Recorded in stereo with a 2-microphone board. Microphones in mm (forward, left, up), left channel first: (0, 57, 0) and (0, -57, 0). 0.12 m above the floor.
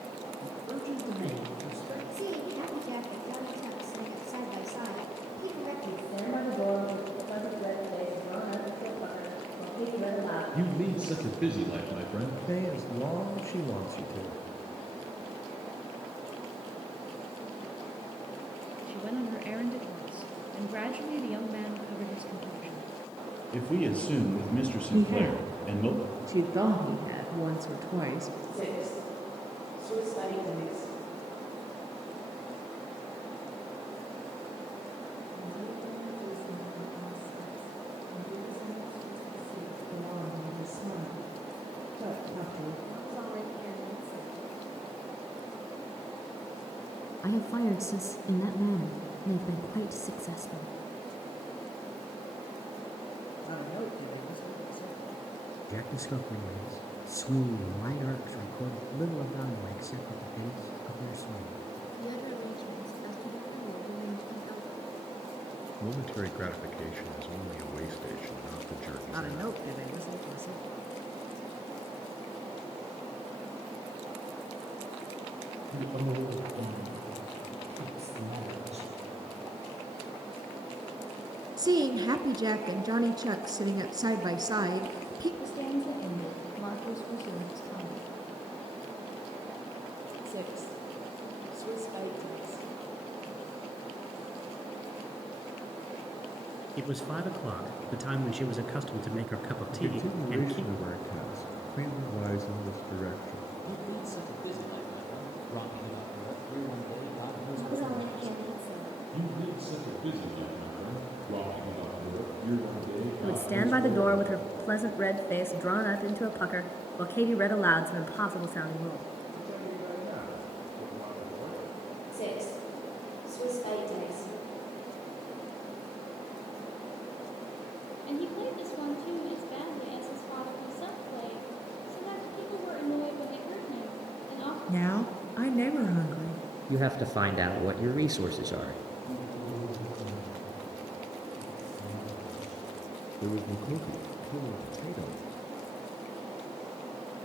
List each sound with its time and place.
0.4 s a man speaking: 25° right (ahead or behind), 6 m; by 2.0 s 30° right (ahead or behind), 7 m
2.1 s a woman speaking: 30° right (ahead or behind), 3 m
5.8 s a woman speaking: 60° left (ahead or behind), 4.5 m
10.5 s a man speaking: 10° right (ahead or behind), 2.5 m
12.5 s a man speaking: 25° left (ahead or behind), 2 m
18.9 s a woman speaking: 10° right (ahead or behind), 2 m
23.5 s a man speaking: 10° left (ahead or behind), 3 m
24.9 s a woman speaking: 30° right (ahead or behind), 2.5 m
28.5 s a woman speaking: 10° left (ahead or behind), 7 m
35.4 s a woman speaking: 15° right (ahead or behind), 7.5 m
39.9 s a woman speaking: 25° right (ahead or behind), 3 m
42.9 s a woman speaking: 10° right (ahead or behind), 8 m
47.2 s a woman speaking: 25° left (ahead or behind), 1.3 m
53.4 s a man speaking: 50° left (ahead or behind), 2.5 m
55.7 s a man speaking: 30° left (ahead or behind), 1.4 m
62.0 s a woman speaking: 35° left (ahead or behind), 2 m
65.8 s a man speaking: 10° left (ahead or behind), 1.3 m
69.1 s a man speaking: 20° right (ahead or behind), 1.1 m
75.7 s a man speaking: 65° right (ahead or behind), 4.5 m
81.6 s a woman speaking: 35° right (ahead or behind), 1.5 m
85.4 s a woman speaking: 30° left (ahead or behind), 4 m
90.2 s a woman speaking: 25° right (ahead or behind), 4 m
96.8 s a man speaking: centre (ahead or behind), 1.7 m
99.7 s a man speaking: 30° left (ahead or behind), 2 m
103.7 s a man speaking: 25° left (ahead or behind), 3.5 m
107.5 s a woman speaking: 45° right (ahead or behind), 3.5 m
109.1 s a man speaking: 60° right (ahead or behind), 4 m
113.2 s a woman speaking: 20° left (ahead or behind), 1.2 m
119.3 s a man speaking: 45° right (ahead or behind), 3.5 m
122.1 s a woman speaking: 70° left (ahead or behind), 8 m
128.1 s a woman speaking: 60° left (ahead or behind), 3.5 m
134.7 s a woman speaking: 20° left (ahead or behind), 1.5 m
136.7 s a man speaking: 35° right (ahead or behind), 1.6 m
139.1 s a man speaking: 80° left, 7.5 m
143.2 s a man speaking: 35° left (ahead or behind), 1.4 m